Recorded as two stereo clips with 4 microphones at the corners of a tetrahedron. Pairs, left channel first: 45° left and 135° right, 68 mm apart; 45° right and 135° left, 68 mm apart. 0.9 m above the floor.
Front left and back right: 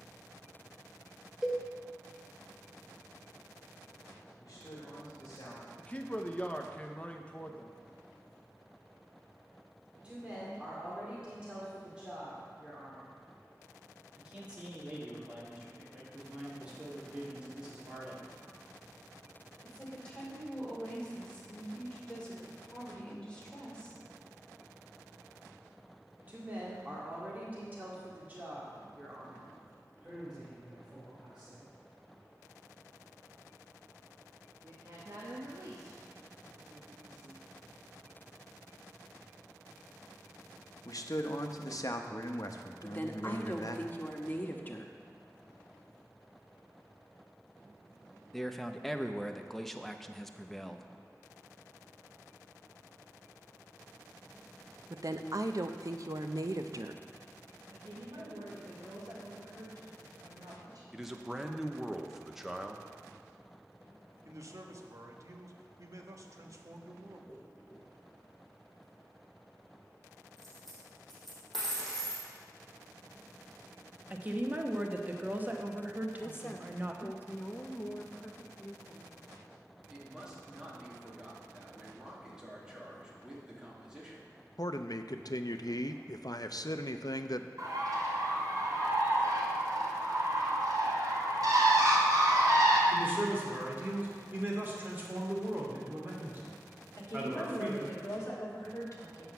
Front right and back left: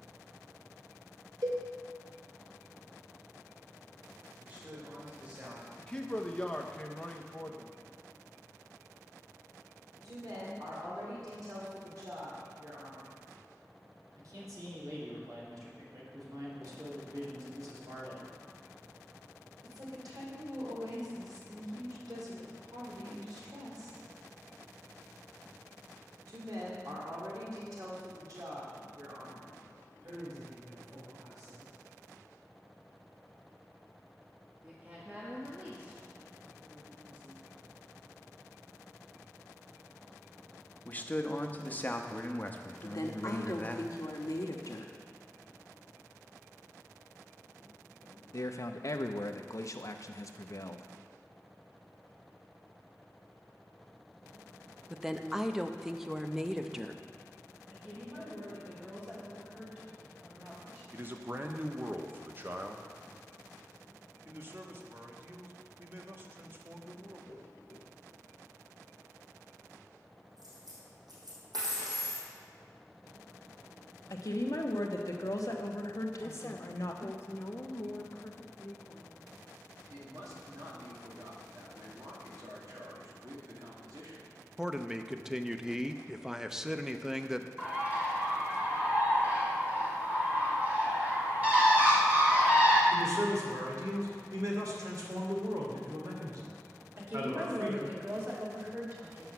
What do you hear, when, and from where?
1.4 s a cowbell: 140° left, 1.6 m
4.4 s a man speaking: 85° left, 2.5 m
5.8 s a man speaking: 5° left, 0.8 m
10.0 s a woman speaking: 150° left, 2 m
14.2 s a man speaking: 150° left, 3 m
19.6 s a woman speaking: 120° left, 3 m
26.3 s a woman speaking: 160° left, 2.0 m
30.0 s a man speaking: 145° left, 4 m
34.6 s a woman speaking: 160° right, 1.2 m
40.9 s a man speaking: 15° left, 0.7 m
42.8 s a woman speaking: 15° right, 1.0 m
48.3 s a man speaking: 40° right, 0.6 m
54.9 s a woman speaking: 145° right, 0.6 m
57.7 s a woman speaking: 160° right, 3.5 m
60.9 s a man speaking: 145° left, 0.7 m
64.2 s a man speaking: 175° right, 1.1 m
67.3 s a dropped coin: 130° left, 4 m
74.1 s a woman speaking: 70° right, 0.9 m
76.1 s a woman speaking: 10° right, 1.1 m
79.9 s a man speaking: 145° left, 2 m
84.6 s a man speaking: 50° left, 0.5 m
87.6 s a bird: 160° right, 2.5 m
92.9 s a man speaking: 165° left, 2 m
97.0 s a woman speaking: 85° left, 2 m